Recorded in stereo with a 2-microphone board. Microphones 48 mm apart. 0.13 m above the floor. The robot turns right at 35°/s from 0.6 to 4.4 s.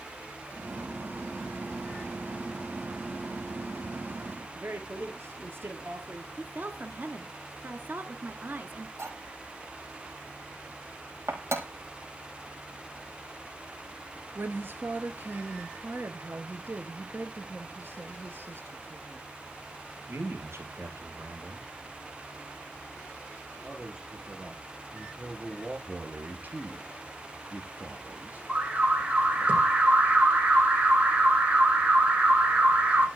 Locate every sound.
4.5 s a man speaking: 55° right (ahead or behind), 2.5 m
6.4 s a woman speaking: 40° right (ahead or behind), 1.4 m
9.0 s cutlery clinking: 75° right (ahead or behind), 3 m
14.3 s a woman speaking: 45° right (ahead or behind), 2 m
20.1 s a man speaking: 55° right (ahead or behind), 3.5 m
23.6 s a man speaking: 15° right (ahead or behind), 3.5 m
25.9 s a man speaking: 35° right (ahead or behind), 2.5 m
28.5 s an alarm: 25° right (ahead or behind), 4 m